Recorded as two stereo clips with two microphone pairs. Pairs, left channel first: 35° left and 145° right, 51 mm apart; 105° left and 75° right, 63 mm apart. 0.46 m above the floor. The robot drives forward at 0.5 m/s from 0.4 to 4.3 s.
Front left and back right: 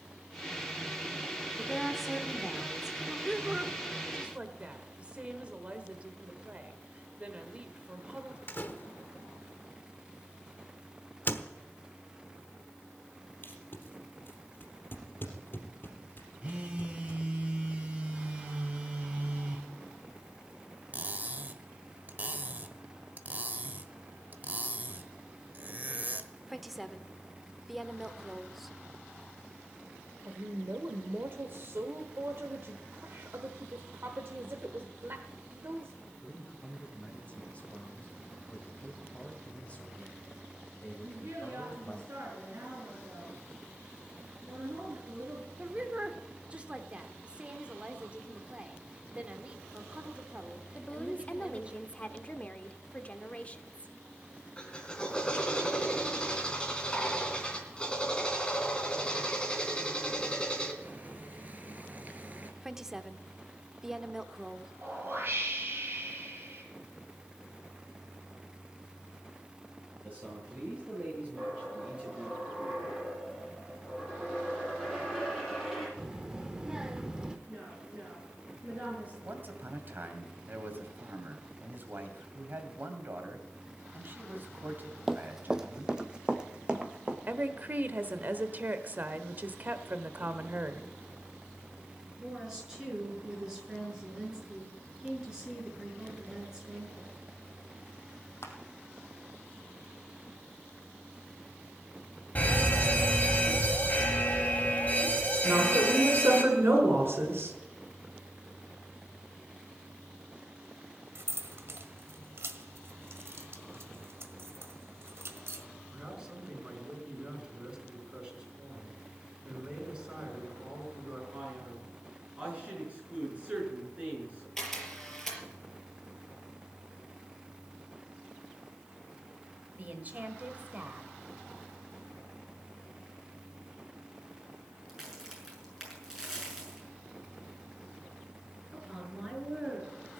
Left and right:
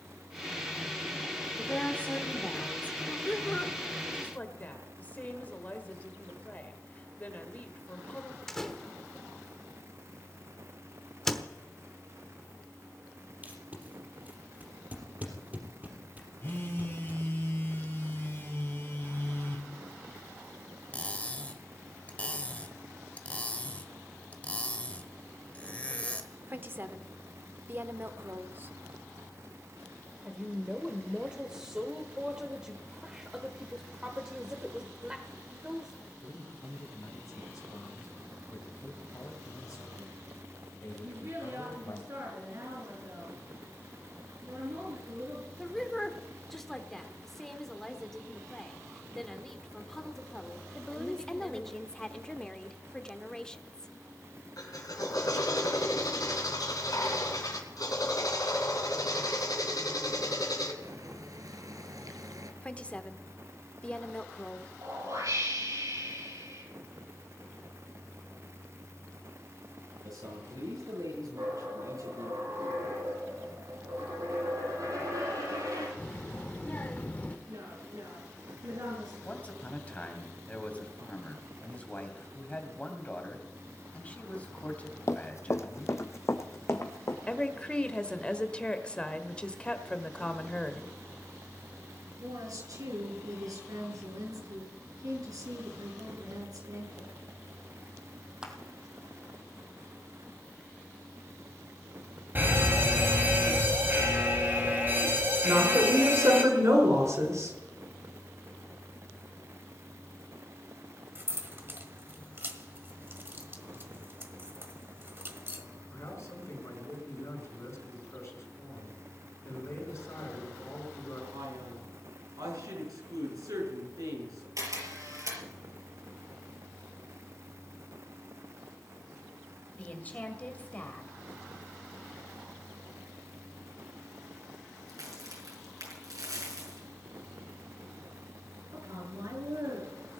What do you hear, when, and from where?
1.6 s a woman speaking: 105° left, 1.3 m; by 3.0 s 150° left, 1.5 m
3.1 s a woman speaking: 140° left, 1.2 m; by 8.4 s 160° left, 1.6 m
8.5 s a door slam: 30° left, 1.1 m
13.4 s tape being pulled: 10° right, 3.5 m
16.4 s a phone buzzing: 150° left, 2.5 m
20.9 s cutlery clinking: 170° left, 1.2 m
26.5 s a woman speaking: 65° right, 0.8 m
30.2 s a woman speaking: 145° right, 1.2 m
36.2 s a man speaking: 95° left, 2.5 m
41.0 s a woman speaking: 105° right, 5.5 m
45.6 s a woman speaking: 175° right, 1.3 m
50.8 s a woman speaking: 45° left, 0.9 m
54.6 s a drill: 110° left, 2.5 m
60.8 s boiling: 90° right, 1.8 m
62.6 s a woman speaking: 150° left, 0.8 m
64.8 s a whoosh: 95° right, 6 m
70.0 s a man speaking: 80° right, 8.5 m
71.4 s a dropped coin: 65° right, 7.5 m
76.0 s a child speaking: 155° left, 0.8 m
77.5 s a woman speaking: 85° right, 5.5 m
79.2 s a man speaking: 170° left, 2.5 m
85.1 s running footsteps: 135° left, 0.8 m; by 87.2 s 145° left, 1.9 m
87.3 s a woman speaking: 175° left, 1.3 m
92.2 s a woman speaking: 70° right, 7 m
98.4 s crushing: 5° left, 2.5 m
102.3 s a fire alarm: 20° right, 4 m
105.4 s a woman speaking: 105° right, 6 m
111.2 s keys jangling: 120° right, 1.6 m
115.9 s a man speaking: 150° left, 4.5 m
121.3 s a man speaking: 80° right, 6 m
124.6 s a camera shutter: 50° right, 5 m
129.8 s a woman speaking: 165° left, 2 m
134.9 s a crack: 65° right, 6.5 m
138.7 s a woman speaking: 70° right, 7 m